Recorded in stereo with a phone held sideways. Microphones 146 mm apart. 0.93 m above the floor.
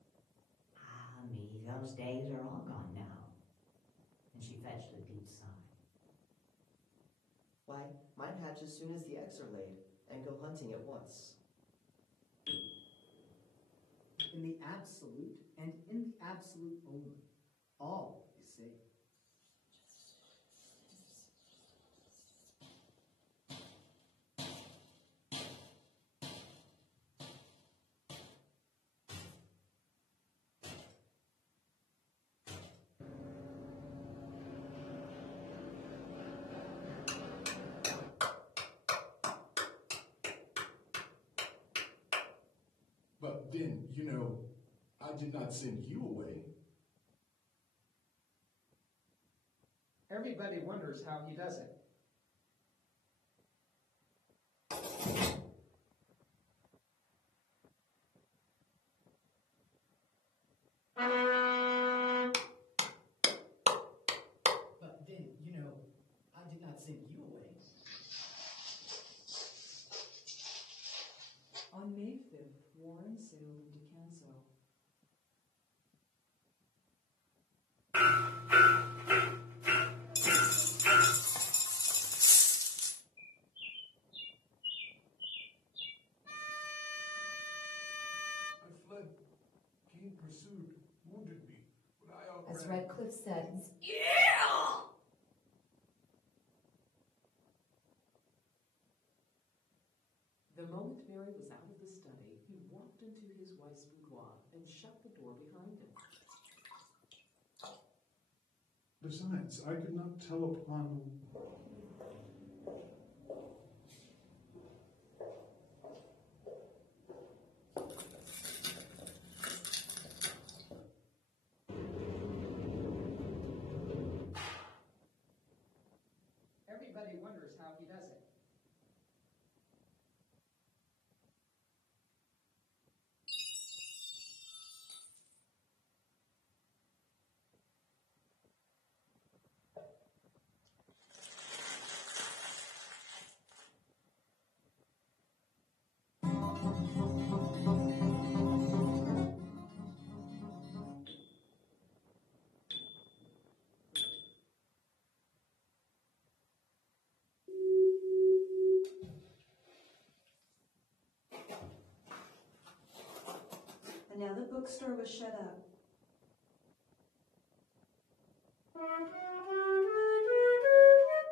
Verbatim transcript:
Ah, me, those days are all gone now. And she fetched a deep sigh. Why, mine hatch as soon as the eggs are laid, and go hunting at once. In the absolute, and in the absolute only, all is safe. But then, you know, I did not send you away. Everybody wonders how he does it. But then, you know, I did not send you away. On May fifth, Warren sailed into Canso. I fled. King pursued, wounded me, but I outran. As Redcliffe said, yeah! The moment Mary was out of the study, he walked into his wife's boudoir and shut the door behind him. Besides, I could not tell upon... Everybody wonders how he does it. Now the bookstore was shut up.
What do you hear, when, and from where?
0.8 s a man speaking: 75° left (ahead or behind), 2.5 m
7.7 s a man speaking: 30° left (ahead or behind), 1.1 m
12.5 s a bell: 65° left (ahead or behind), 1.9 m
14.3 s a man speaking: 25° left (ahead or behind), 1.4 m
19.1 s whispering: 65° left (ahead or behind), 2 m
22.6 s a rattle: 45° left (ahead or behind), 1.1 m
29.1 s a rattle: 40° left (ahead or behind), 2.0 m
33.0 s running footsteps: 10° left (ahead or behind), 0.9 m; by 38.1 s 65° left (ahead or behind), 2.5 m
37.1 s a clap: 45° left (ahead or behind), 1.9 m
43.2 s a man speaking: 35° left (ahead or behind), 1.0 m
50.1 s a woman speaking: 20° right (ahead or behind), 0.9 m
54.7 s writing: 70° left (ahead or behind), 2 m
61.0 s a trumpet: 40° left (ahead or behind), 3 m
62.3 s a clap: 50° right (ahead or behind), 0.6 m
64.8 s a man speaking: 40° right (ahead or behind), 1.7 m
67.6 s footsteps: 45° left (ahead or behind), 2.0 m; by 71.6 s 30° right (ahead or behind), 1.1 m
71.7 s a woman speaking: 20° left (ahead or behind), 0.9 m
77.9 s hammering: 15° right (ahead or behind), 0.7 m
80.2 s a dropped coin: 25° left (ahead or behind), 0.7 m
83.2 s a bird: 30° left (ahead or behind), 2 m
86.3 s a violin: 15° right (ahead or behind), 1.7 m
88.6 s a man speaking: 15° left (ahead or behind), 2.5 m
92.5 s a woman speaking: 30° left (ahead or behind), 3 m
93.8 s a shout: 10° left (ahead or behind), 1.6 m
100.5 s a woman speaking: 20° left (ahead or behind), 1.2 m
106.0 s dripping: 35° left (ahead or behind), 1.0 m
109.0 s a man speaking: 65° left (ahead or behind), 1.9 m
111.2 s footsteps: 25° right (ahead or behind), 1.0 m; by 118.3 s 55° left (ahead or behind), 3.5 m
117.8 s chewing: 25° left (ahead or behind), 0.7 m
121.7 s a sliding door: 45° left (ahead or behind), 0.8 m
124.3 s a gunshot: 15° right (ahead or behind), 0.9 m
126.7 s a woman speaking: 15° right (ahead or behind), 1.7 m
133.3 s a chime: 35° left (ahead or behind), 0.7 m
134.9 s a dropped coin: 40° left (ahead or behind), 1.0 m
139.8 s crumpling: 20° right (ahead or behind), 0.6 m
146.2 s a guitar: 20° left (ahead or behind), 0.7 m
149.4 s a guitar: 30° left (ahead or behind), 0.7 m
151.1 s a bell: 25° left (ahead or behind), 2 m
157.5 s an alarm: 60° right (ahead or behind), 0.7 m
158.8 s a splash: 25° left (ahead or behind), 2 m
161.3 s footsteps: 60° left (ahead or behind), 3 m; by 164.0 s 20° right (ahead or behind), 1.4 m
164.1 s a woman speaking: 30° left (ahead or behind), 2.0 m
168.8 s a flute: 80° left, 2 m